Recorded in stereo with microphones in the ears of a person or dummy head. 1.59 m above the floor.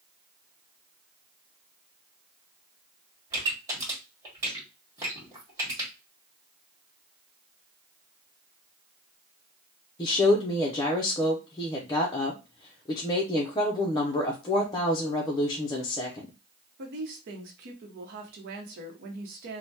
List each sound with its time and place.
3.3 s a pop: 25° right (ahead or behind), 1.8 m
10.0 s a woman speaking: 20° left (ahead or behind), 0.6 m
16.8 s a woman speaking: 60° right (ahead or behind), 0.8 m